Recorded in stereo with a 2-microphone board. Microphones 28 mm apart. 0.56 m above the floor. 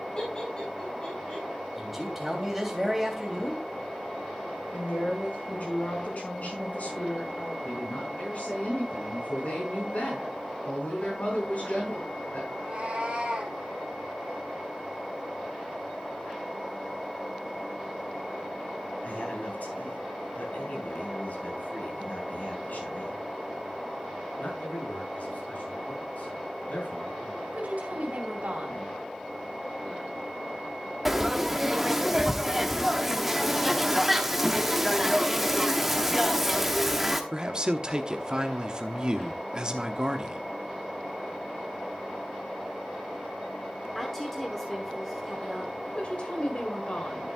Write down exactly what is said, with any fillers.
Didn't you tell me this very afternoon? And therewith he drew out the truncheon of the spear. They did not dare say anything, for they knew that, although their mother was gentle, that I had enough tea, but anybody who has been free cannot be happy, Cherie. Not every work is of special importance. Therefore, could you tell me they were gone? Perhaps he'll take it finally from you as my guardian. Add two tablespoonfuls of caviar. Could you tell me they were gone?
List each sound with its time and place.
0.1 s laughter: 30° left (ahead or behind), 4.5 m; by 1.5 s 35° left (ahead or behind), 5 m
1.8 s a man speaking: 5° right (ahead or behind), 3 m
4.7 s a woman speaking: 65° left (ahead or behind), 5.5 m
7.6 s a woman speaking: 70° left (ahead or behind), 6 m
12.5 s a cat meowing: 50° right (ahead or behind), 3 m
19.0 s a man speaking: 80° left, 3.5 m
24.4 s a man speaking: 70° left (ahead or behind), 4.5 m
27.4 s a woman speaking: 70° right (ahead or behind), 2.5 m
31.1 s frying: 10° right (ahead or behind), 1.0 m
37.3 s a man speaking: 30° right (ahead or behind), 0.8 m
44.0 s a woman speaking: 10° left (ahead or behind), 1.2 m
45.8 s a woman speaking: 40° left (ahead or behind), 2.5 m